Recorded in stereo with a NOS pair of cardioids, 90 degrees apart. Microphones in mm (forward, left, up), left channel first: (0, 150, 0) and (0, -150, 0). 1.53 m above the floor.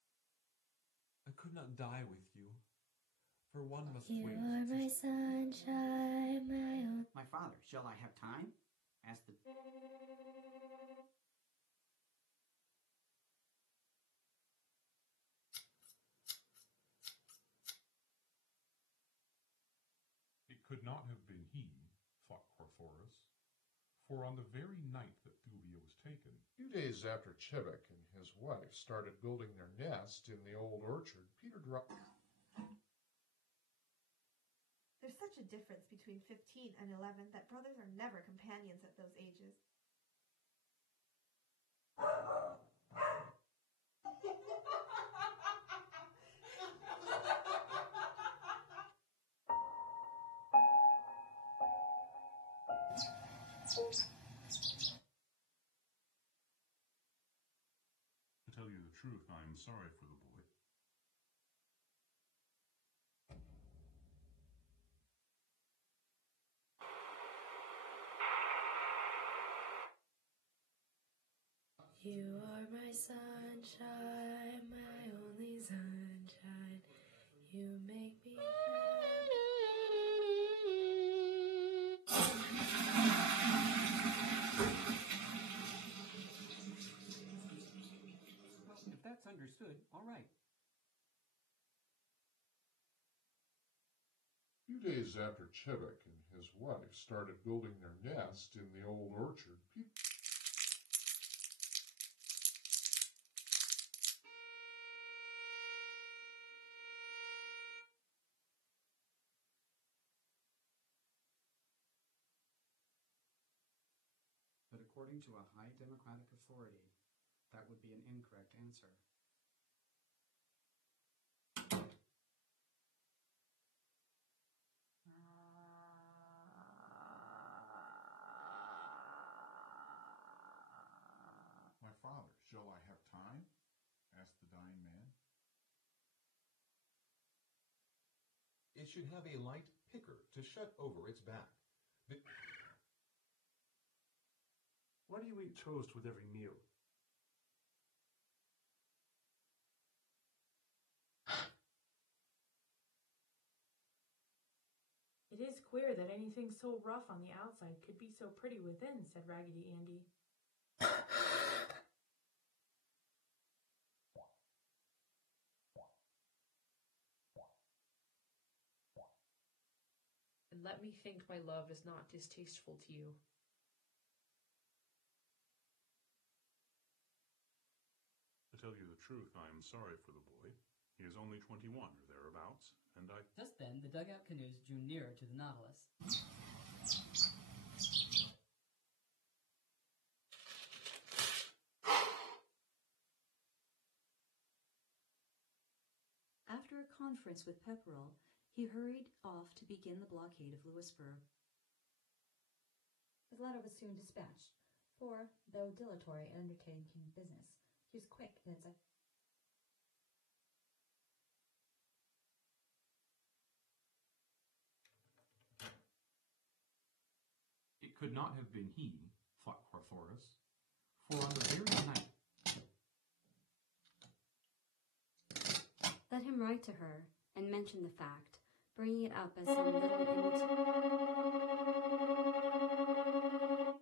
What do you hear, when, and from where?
1.3 s a man speaking: 30° left, 0.7 m
3.9 s singing: 35° right, 0.6 m
7.1 s a man speaking: 65° right, 0.9 m
9.4 s a violin: 35° left, 0.6 m
15.5 s scissors: 55° left, 0.7 m
20.5 s a man speaking: 40° left, 0.7 m
26.6 s a man speaking: 40° left, 0.7 m
31.9 s a toilet flushing: 65° right, 0.8 m
35.0 s a woman speaking: 70° right, 0.9 m
42.0 s a shout: 35° left, 0.8 m
44.0 s laughter: 65° left, 0.7 m
49.5 s a piano: 25° left, 0.6 m
52.9 s a bird: 5° left, 0.5 m
58.5 s a man speaking: 45° left, 0.8 m
63.3 s an explosion: 25° left, 0.6 m
66.8 s an explosion: 70° right, 0.9 m
71.8 s singing: 65° right, 0.7 m
78.4 s singing: 70° right, 0.5 m
82.1 s a toilet flushing: 70° right, 1.0 m
88.7 s a man speaking: 5° right, 0.5 m
94.7 s a man speaking: 70° left, 0.6 m
100.0 s crumpling: 50° right, 0.6 m
104.2 s a violin: 65° right, 0.8 m
114.7 s a man speaking: 70° right, 0.9 m
121.6 s a door slam: 65° right, 0.9 m
125.0 s frying: 70° right, 0.7 m
131.8 s a man speaking: 45° left, 0.8 m
138.8 s a man speaking: 40° left, 0.6 m
142.2 s a bird: 30° left, 0.6 m
145.1 s a man speaking: 65° left, 0.7 m
151.3 s a gasp: 40° left, 0.7 m
155.3 s a woman speaking: 55° left, 0.6 m
160.8 s breathing: 35° left, 0.6 m
164.2 s dripping: 55° left, 0.7 m
170.5 s a woman speaking: 30° left, 0.5 m
178.5 s a man speaking: 65° right, 0.5 m
183.4 s a man speaking: 45° left, 0.8 m
186.0 s a bird: 65° right, 0.9 m
190.3 s tearing paper: 60° right, 0.6 m
191.8 s breathing: 60° right, 0.8 m
196.5 s a woman speaking: 60° left, 0.5 m
203.3 s a woman speaking: 45° left, 0.6 m
214.8 s a microwave: 55° left, 0.6 m
217.8 s a man speaking: 65° right, 0.9 m
221.1 s tape being pulled: 65° right, 0.8 m
226.1 s a woman speaking: 65° left, 0.6 m
229.5 s a violin: 40° left, 0.7 m